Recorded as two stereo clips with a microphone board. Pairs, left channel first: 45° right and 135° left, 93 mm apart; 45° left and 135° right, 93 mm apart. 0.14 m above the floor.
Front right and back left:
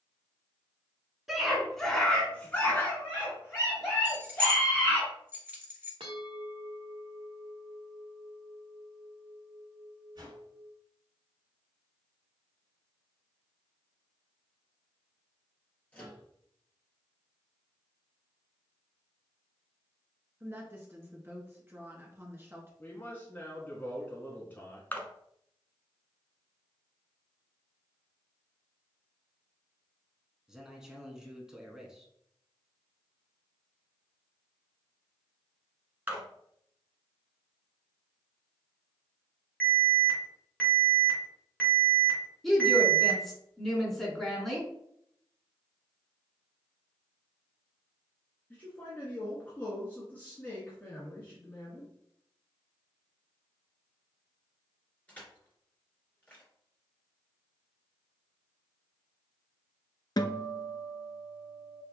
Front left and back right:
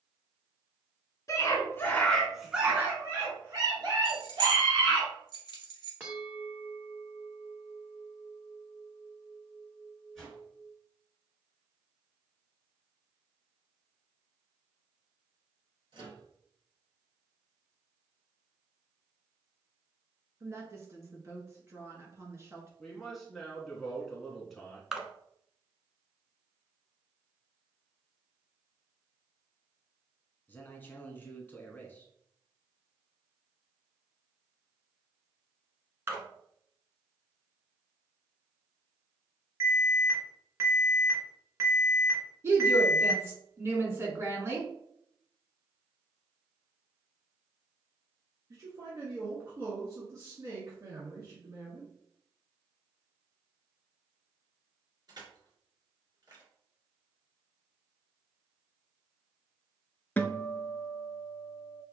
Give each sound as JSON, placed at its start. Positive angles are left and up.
{"t": 1.3, "sound": "a scream", "azimuth_deg": 50, "distance_m": 2.0}
{"t": 4.0, "sound": "keys jangling", "azimuth_deg": 70, "distance_m": 1.3}
{"t": 6.0, "sound": "a bell", "azimuth_deg": 155, "distance_m": 2.0}
{"t": 10.2, "sound": "a whoosh", "azimuth_deg": 130, "distance_m": 2.0}
{"t": 15.9, "sound": "a microwave", "azimuth_deg": -120, "distance_m": 2.0}
{"t": 20.4, "sound": "a woman speaking", "azimuth_deg": -175, "distance_m": 1.6}
{"t": 22.8, "sound": "a man speaking", "azimuth_deg": -35, "distance_m": 1.1}
{"t": 24.9, "sound": "a splash", "azimuth_deg": -60, "distance_m": 0.7}
{"t": 30.5, "sound": "a man speaking", "azimuth_deg": 65, "distance_m": 1.0}
{"t": 36.1, "sound": "a splash", "azimuth_deg": -175, "distance_m": 1.5}
{"t": 39.6, "sound": "an alarm", "azimuth_deg": -105, "distance_m": 2.0}
{"t": 42.4, "sound": "a woman speaking", "azimuth_deg": -130, "distance_m": 1.7}
{"t": 48.5, "sound": "a man speaking", "azimuth_deg": -105, "distance_m": 1.9}
{"t": 55.1, "sound": "crushing", "azimuth_deg": -115, "distance_m": 2.5}
{"t": 60.2, "sound": "a guitar", "azimuth_deg": -20, "distance_m": 0.5}